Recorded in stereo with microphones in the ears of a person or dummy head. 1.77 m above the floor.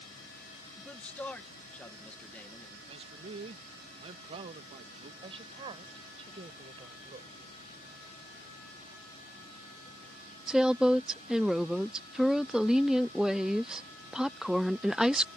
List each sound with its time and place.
0.8 s a man speaking: 10° left (ahead or behind)
2.9 s a man speaking: 35° right (ahead or behind)
5.2 s a woman speaking: 35° right (ahead or behind)
10.5 s a woman speaking: 5° right (ahead or behind)